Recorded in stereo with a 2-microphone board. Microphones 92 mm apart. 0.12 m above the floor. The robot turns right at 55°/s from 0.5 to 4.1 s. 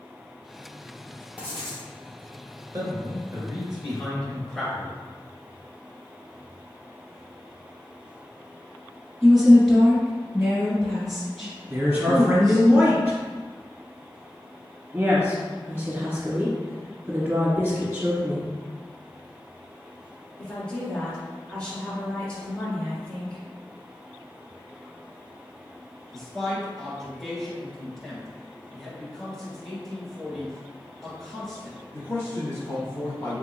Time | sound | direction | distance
1.4 | writing | 15° right (ahead or behind) | 1.2 m
2.7 | a man speaking | 60° right | 1.8 m
9.2 | a woman speaking | centre (ahead or behind) | 1.8 m
11.7 | a man speaking | 15° right (ahead or behind) | 1.4 m
14.9 | a woman speaking | 20° right (ahead or behind) | 1.5 m
20.4 | a woman speaking | 10° left (ahead or behind) | 1.5 m
26.1 | a man speaking | 5° left (ahead or behind) | 1.6 m
31.9 | a man speaking | 30° left (ahead or behind) | 1.2 m